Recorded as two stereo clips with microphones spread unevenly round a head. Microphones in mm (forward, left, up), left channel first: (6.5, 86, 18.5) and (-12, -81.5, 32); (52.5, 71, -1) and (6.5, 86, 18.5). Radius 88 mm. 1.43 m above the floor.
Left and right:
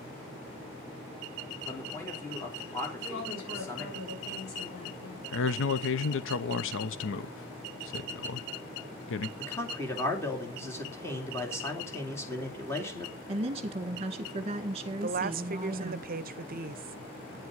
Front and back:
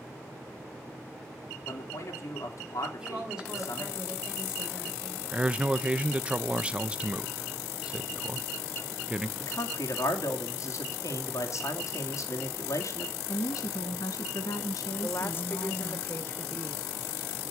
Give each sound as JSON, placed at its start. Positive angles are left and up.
{"t": 1.7, "sound": "a man speaking", "azimuth_deg": 5, "distance_m": 4.0}
{"t": 3.0, "sound": "a woman speaking", "azimuth_deg": 85, "distance_m": 7.0}
{"t": 5.3, "sound": "a man speaking", "azimuth_deg": 90, "distance_m": 0.8}
{"t": 9.4, "sound": "a man speaking", "azimuth_deg": 5, "distance_m": 2.5}
{"t": 13.3, "sound": "a woman speaking", "azimuth_deg": -35, "distance_m": 1.6}
{"t": 15.0, "sound": "a woman speaking", "azimuth_deg": -60, "distance_m": 0.7}